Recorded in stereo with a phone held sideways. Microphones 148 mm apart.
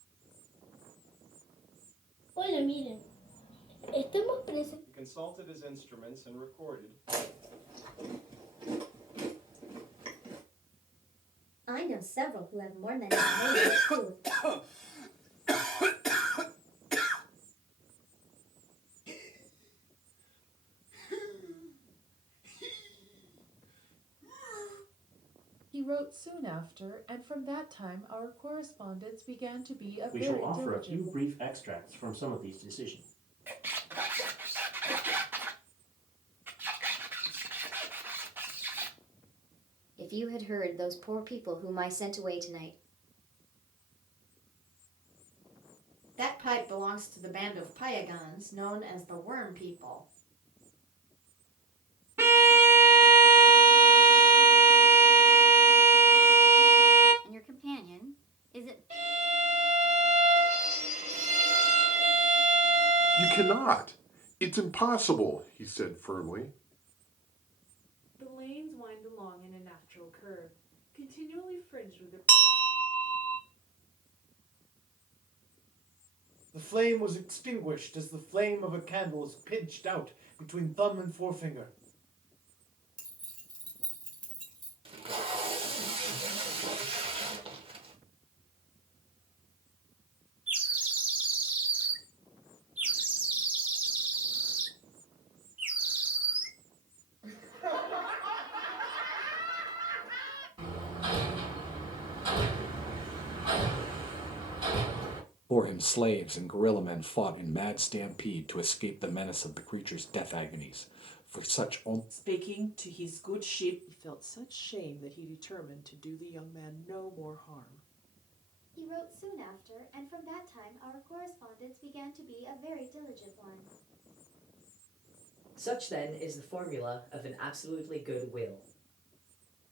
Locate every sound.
2.4 s a child speaking: 35° left (ahead or behind), 1.2 m; by 4.8 s 20° left (ahead or behind), 0.9 m
4.9 s a man speaking: 20° right (ahead or behind), 3 m
7.1 s chewing: 35° right (ahead or behind), 2.5 m
11.7 s a woman speaking: 80° right, 1.7 m
13.1 s a cough: 5° left (ahead or behind), 1.0 m
19.1 s a gasp: 30° left (ahead or behind), 1.3 m
25.7 s a woman speaking: 30° right (ahead or behind), 1.0 m
30.1 s a man speaking: 60° right (ahead or behind), 2 m
33.5 s a squeak: 15° right (ahead or behind), 0.7 m
40.0 s a woman speaking: 25° right (ahead or behind), 1.1 m
46.2 s a woman speaking: 70° right (ahead or behind), 1.9 m
52.2 s a violin: 15° right (ahead or behind), 0.7 m
57.2 s a woman speaking: centre (ahead or behind), 0.8 m
58.9 s a violin: 50° right (ahead or behind), 1.5 m
63.2 s a man speaking: 15° left (ahead or behind), 0.7 m
68.2 s a woman speaking: 15° left (ahead or behind), 1.2 m
72.3 s a bell: 10° left (ahead or behind), 0.6 m
76.5 s a man speaking: 80° right, 1.3 m
83.0 s keys jangling: 5° left (ahead or behind), 1.9 m
84.8 s tape being pulled: 40° right (ahead or behind), 0.9 m
90.5 s a bird: 10° right (ahead or behind), 0.9 m
97.2 s laughter: 25° right (ahead or behind), 1.3 m
100.6 s hammering: 35° right (ahead or behind), 3 m
105.5 s a man speaking: 40° left (ahead or behind), 0.5 m
112.1 s a woman speaking: 65° right (ahead or behind), 2.0 m
113.9 s a woman speaking: 25° left (ahead or behind), 0.7 m
118.8 s a woman speaking: 25° right (ahead or behind), 3 m
125.6 s a man speaking: centre (ahead or behind), 1.5 m